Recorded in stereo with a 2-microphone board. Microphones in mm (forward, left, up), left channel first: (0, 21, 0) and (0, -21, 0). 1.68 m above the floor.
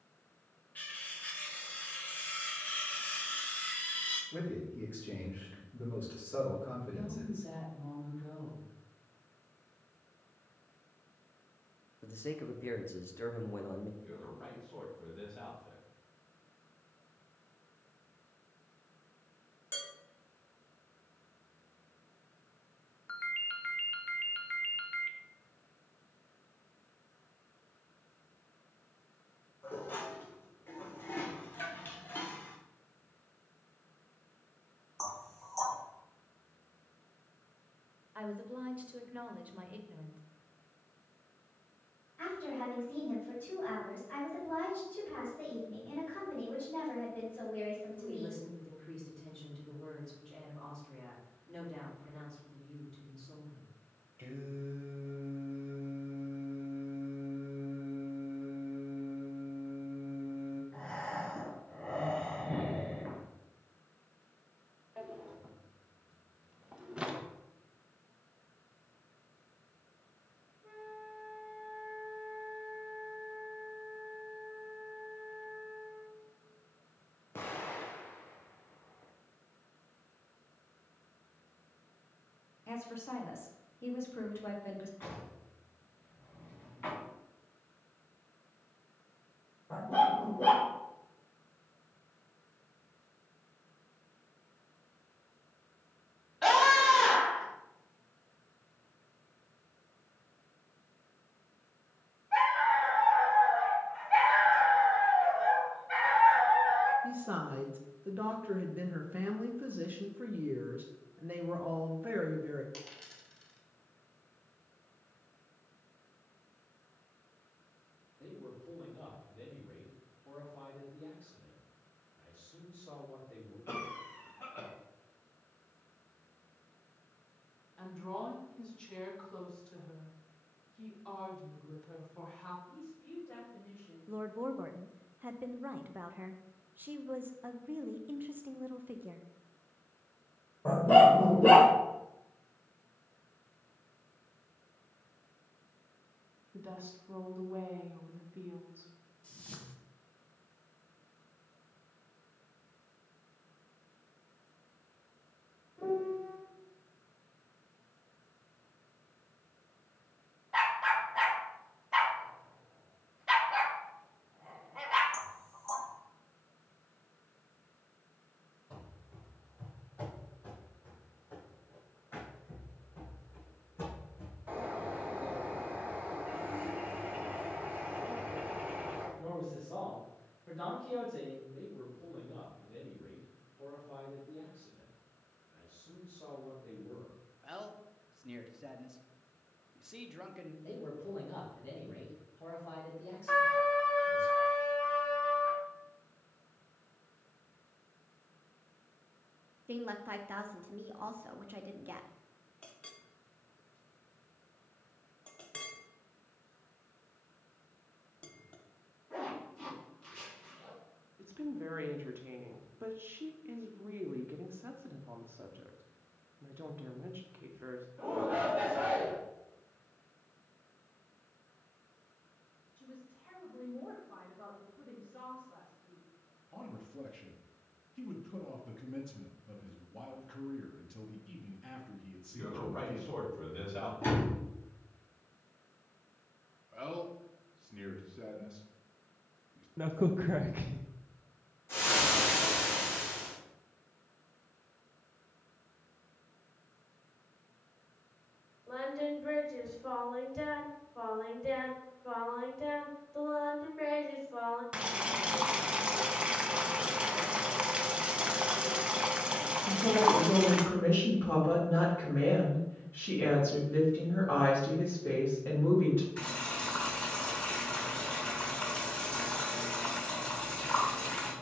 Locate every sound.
0.8 s cutlery clinking: 40° left (ahead or behind), 1.2 m
4.3 s a man speaking: 50° left (ahead or behind), 2.5 m
6.9 s a woman speaking: 30° left (ahead or behind), 2.5 m
12.0 s a man speaking: 65° left (ahead or behind), 0.9 m
14.0 s a man speaking: 15° left (ahead or behind), 1.8 m
19.7 s dishes clattering: 65° left (ahead or behind), 2 m
23.1 s a ringtone: 30° left (ahead or behind), 0.7 m
29.6 s dishes clattering: 55° left (ahead or behind), 1.0 m
35.0 s knocking: centre (ahead or behind), 1.5 m
38.1 s a woman speaking: 35° right (ahead or behind), 1.0 m
42.2 s a woman speaking: 45° left (ahead or behind), 4 m
47.9 s a woman speaking: 20° left (ahead or behind), 4 m
54.2 s singing: 80° right, 1.4 m
60.7 s breathing: 20° left (ahead or behind), 3 m
65.0 s a drawer: 25° right (ahead or behind), 0.9 m
70.6 s a flute: 25° right (ahead or behind), 1.2 m
77.3 s an explosion: 60° left (ahead or behind), 0.9 m
82.7 s a woman speaking: 80° left, 1.4 m
85.0 s a drawer: 65° left (ahead or behind), 3.5 m
89.7 s a dog barking: 45° left (ahead or behind), 2 m
96.4 s a scream: 5° left (ahead or behind), 2.5 m
102.3 s a dog barking: 10° left (ahead or behind), 1.5 m
107.0 s a woman speaking: 45° right (ahead or behind), 0.8 m
112.7 s a dropped coin: 15° left (ahead or behind), 1.4 m
118.2 s a man speaking: 45° left (ahead or behind), 3.5 m
123.7 s a cough: 80° left, 1.9 m
127.8 s a woman speaking: 20° left (ahead or behind), 1.7 m
132.7 s a woman speaking: 85° left, 3 m
134.1 s a woman speaking: 50° right (ahead or behind), 0.6 m
140.7 s a dog barking: 45° left (ahead or behind), 1.9 m
146.5 s a woman speaking: 60° right (ahead or behind), 1.2 m
149.2 s a whoosh: 30° left (ahead or behind), 0.9 m
155.8 s a piano: 45° left (ahead or behind), 2.5 m
160.5 s a dog barking: 15° right (ahead or behind), 1.2 m
165.1 s knocking: 20° left (ahead or behind), 1.2 m
168.7 s running footsteps: 25° left (ahead or behind), 3 m; by 174.4 s 65° left (ahead or behind), 4.5 m
174.5 s a bird: 40° right (ahead or behind), 2 m
179.2 s a man speaking: 15° left (ahead or behind), 1.6 m
181.5 s a man speaking: 50° left (ahead or behind), 1.7 m
187.4 s a man speaking: 15° right (ahead or behind), 0.8 m
190.6 s a man speaking: 75° left (ahead or behind), 2.5 m
193.3 s a trumpet: 25° left (ahead or behind), 2 m
199.7 s a woman speaking: 55° right (ahead or behind), 0.7 m
202.6 s a clink: 25° left (ahead or behind), 0.7 m
209.1 s a zipper: 25° left (ahead or behind), 3.5 m
211.2 s a woman speaking: 65° right (ahead or behind), 0.9 m
218.0 s a shout: 45° right (ahead or behind), 1.9 m
222.8 s a woman speaking: 45° left (ahead or behind), 2.5 m
226.5 s a man speaking: 20° left (ahead or behind), 1.0 m
232.3 s a man speaking: 75° left (ahead or behind), 3.5 m
234.0 s a door slam: 60° left (ahead or behind), 2.5 m
236.7 s a man speaking: 15° right (ahead or behind), 0.9 m
239.8 s a crack: 55° right (ahead or behind), 0.6 m
241.7 s frying: 80° left, 4 m
248.7 s singing: 10° left (ahead or behind), 1.9 m
254.7 s boiling: 25° right (ahead or behind), 0.8 m
259.6 s a woman speaking: 65° left (ahead or behind), 3.5 m
266.2 s boiling: 35° left (ahead or behind), 3.5 m